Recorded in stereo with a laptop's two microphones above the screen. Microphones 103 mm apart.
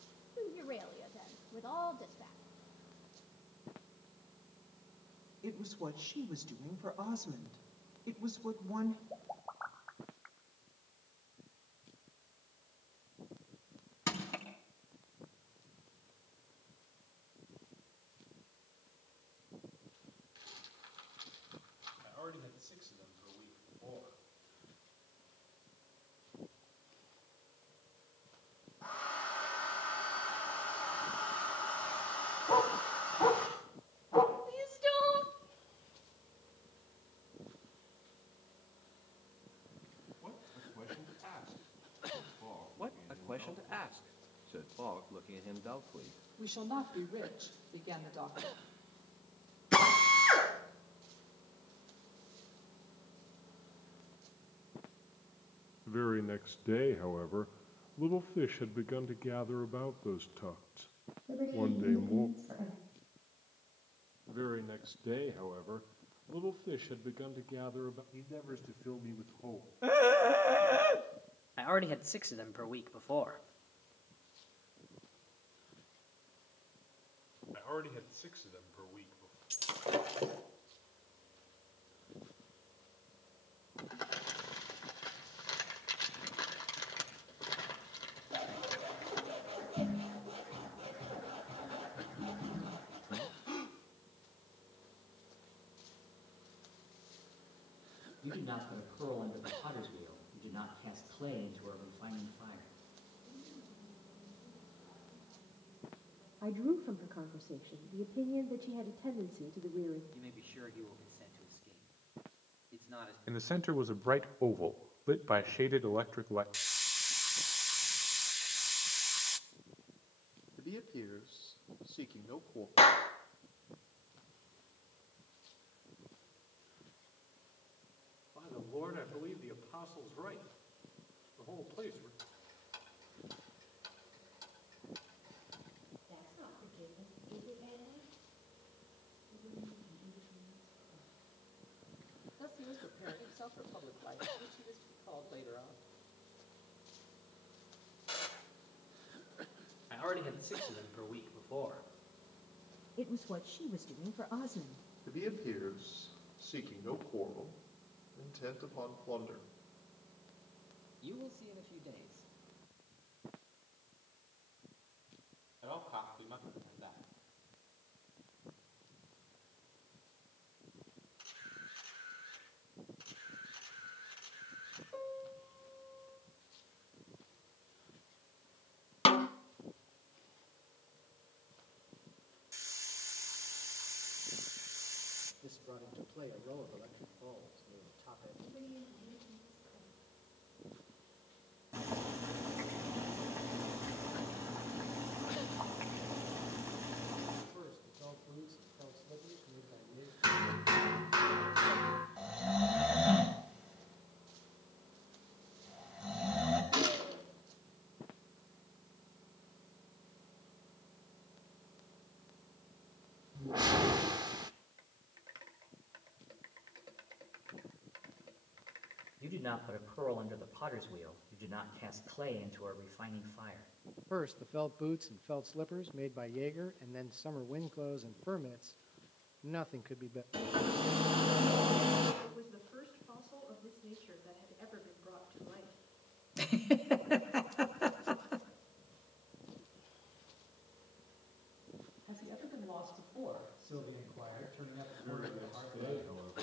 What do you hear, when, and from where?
0.4 s a woman speaking: 35° left (ahead or behind), 1.0 m
5.4 s a woman speaking: 40° right (ahead or behind), 1.5 m
9.1 s a pop: 10° left (ahead or behind), 0.9 m
14.1 s crushing: 25° left (ahead or behind), 3 m
20.4 s a rattle: 50° right (ahead or behind), 2.5 m
22.0 s a man speaking: 45° right (ahead or behind), 5.5 m
28.8 s a hair dryer: 15° left (ahead or behind), 7 m
32.5 s a dog barking: 45° left (ahead or behind), 1.8 m
34.5 s crying: 5° left (ahead or behind), 0.7 m
40.2 s a man speaking: 5° left (ahead or behind), 5.5 m
42.8 s a man speaking: 15° right (ahead or behind), 1.3 m
46.4 s a woman speaking: 50° right (ahead or behind), 2 m
49.7 s a drill: 10° left (ahead or behind), 7 m
55.9 s a man speaking: 20° left (ahead or behind), 0.6 m
61.3 s a woman speaking: 35° right (ahead or behind), 4.5 m
64.3 s a man speaking: 45° right (ahead or behind), 1.1 m
68.1 s a man speaking: 25° left (ahead or behind), 1.7 m
69.8 s a scream: 25° right (ahead or behind), 1.4 m
71.6 s a man speaking: 20° left (ahead or behind), 1.0 m
77.5 s a man speaking: 20° left (ahead or behind), 2.5 m
79.5 s breaking glass: 75° right (ahead or behind), 1.9 m
83.8 s crumpling: 40° left (ahead or behind), 1.7 m
88.3 s scissors: 75° right (ahead or behind), 8 m
93.1 s breathing: 45° left (ahead or behind), 1.4 m
98.2 s a man speaking: 45° right (ahead or behind), 8.5 m
103.2 s a woman speaking: 20° left (ahead or behind), 9 m
106.4 s a woman speaking: 40° right (ahead or behind), 1.4 m
110.1 s a man speaking: 20° right (ahead or behind), 2 m
113.3 s a man speaking: 30° right (ahead or behind), 0.6 m
116.5 s a hiss: centre (ahead or behind), 0.9 m
120.6 s a man speaking: 50° left (ahead or behind), 1.2 m
122.8 s a clap: 70° left (ahead or behind), 1.4 m
128.3 s a man speaking: 20° left (ahead or behind), 3 m
132.2 s ticking: 40° right (ahead or behind), 1.8 m
136.1 s a woman speaking: 70° right (ahead or behind), 5.5 m
139.3 s a woman speaking: 35° right (ahead or behind), 9 m
142.4 s a woman speaking: 40° left (ahead or behind), 2.5 m
148.1 s dishes clattering: 60° left (ahead or behind), 2.5 m
149.9 s a man speaking: 15° left (ahead or behind), 3.5 m
153.0 s a woman speaking: 25° left (ahead or behind), 0.8 m
155.1 s a man speaking: 30° left (ahead or behind), 3.5 m
161.0 s a man speaking: 70° right (ahead or behind), 1.7 m
165.6 s a man speaking: 65° right (ahead or behind), 6 m
171.2 s a camera shutter: 55° right (ahead or behind), 3.5 m
174.9 s a piano: centre (ahead or behind), 5 m
179.1 s a snare drum: 70° left (ahead or behind), 0.7 m
182.5 s a hiss: 30° right (ahead or behind), 0.6 m
185.4 s a man speaking: 55° right (ahead or behind), 3 m
188.4 s a woman speaking: centre (ahead or behind), 9.5 m
191.7 s boiling: 25° right (ahead or behind), 5.5 m
197.5 s a man speaking: 45° right (ahead or behind), 7 m
200.2 s hammering: 45° right (ahead or behind), 1.8 m
202.2 s snoring: 10° right (ahead or behind), 4.5 m
206.7 s a gunshot: 45° right (ahead or behind), 2 m
213.3 s a whoosh: 40° right (ahead or behind), 0.6 m
214.8 s typing on a keyboard: 45° right (ahead or behind), 1.0 m
219.2 s a man speaking: 30° right (ahead or behind), 3.5 m
224.1 s a man speaking: 10° right (ahead or behind), 0.6 m
230.3 s a hair dryer: 55° right (ahead or behind), 4 m
232.2 s a woman speaking: 10° right (ahead or behind), 10 m
236.4 s a giggle: centre (ahead or behind), 0.9 m
242.1 s a man speaking: 50° right (ahead or behind), 8 m
245.0 s a man speaking: 70° right (ahead or behind), 5 m